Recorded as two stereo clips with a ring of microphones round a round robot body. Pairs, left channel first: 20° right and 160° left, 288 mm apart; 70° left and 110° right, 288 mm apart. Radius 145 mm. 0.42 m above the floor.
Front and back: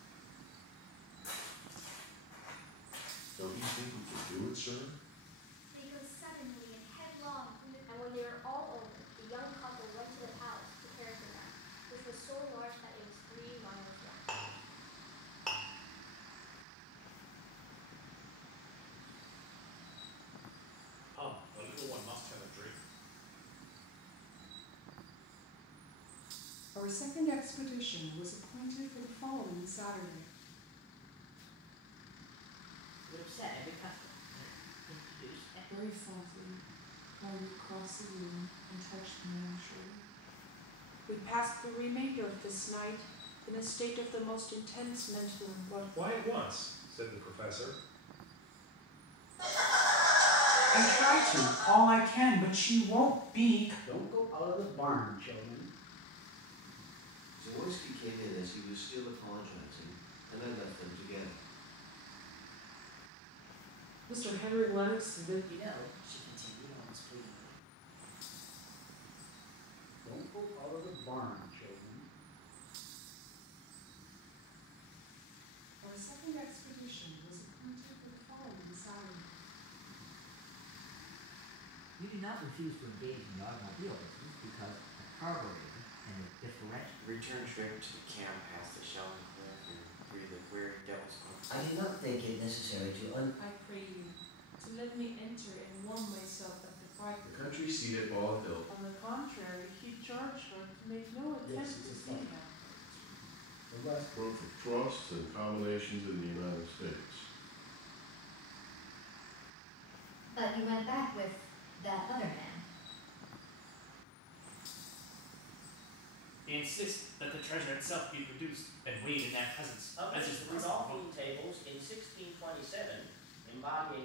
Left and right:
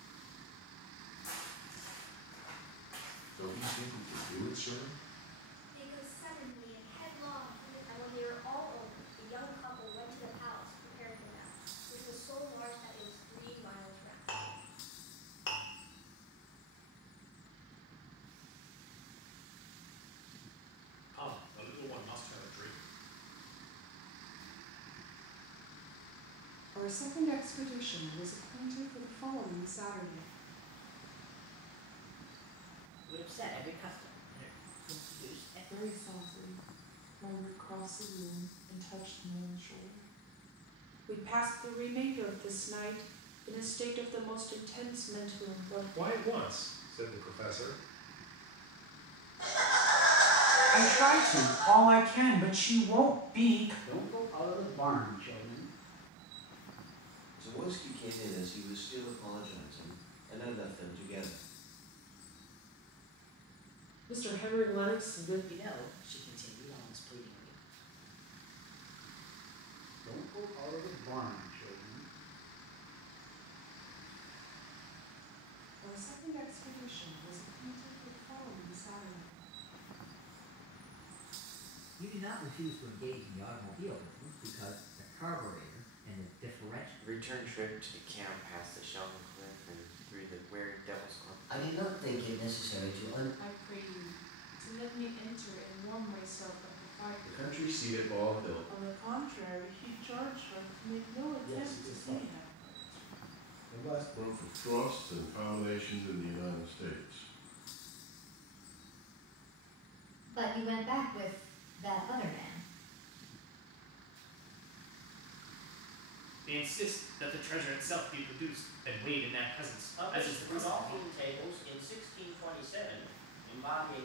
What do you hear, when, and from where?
1.2 s footsteps: 35° left, 1.3 m; by 4.4 s 50° right, 1.9 m
3.4 s a man speaking: 40° left, 1.2 m
5.7 s a woman speaking: 30° left, 1.7 m
7.9 s a woman speaking: 45° left, 0.8 m
14.3 s a clink: 65° left, 0.6 m
21.1 s a man speaking: 80° left, 1.0 m
26.8 s a woman speaking: 15° right, 0.8 m
33.1 s a man speaking: 90° right, 1.1 m
35.7 s a woman speaking: 130° left, 1.4 m
41.1 s a woman speaking: 70° right, 0.8 m
46.0 s a man speaking: 155° right, 0.9 m
49.4 s laughter: 85° left, 1.2 m
50.7 s a woman speaking: 25° right, 1.5 m
53.9 s a man speaking: 15° left, 1.0 m
57.4 s a man speaking: 20° right, 1.9 m
64.1 s a woman speaking: 110° left, 0.8 m
65.5 s a man speaking: 150° left, 0.9 m
70.0 s a man speaking: 70° right, 1.1 m
75.8 s a woman speaking: 170° right, 1.0 m
82.0 s a man speaking: 175° left, 1.7 m
87.0 s a man speaking: 170° left, 0.8 m
91.5 s a man speaking: 40° left, 1.8 m
93.4 s a woman speaking: 40° left, 1.0 m
97.2 s a man speaking: 5° right, 1.4 m
98.7 s a woman speaking: 70° right, 0.8 m
101.4 s a man speaking: 10° left, 1.4 m
104.2 s a man speaking: 95° left, 1.7 m
110.3 s a woman speaking: 60° right, 1.6 m
116.5 s a man speaking: 85° right, 1.1 m
120.0 s a man speaking: 75° left, 2 m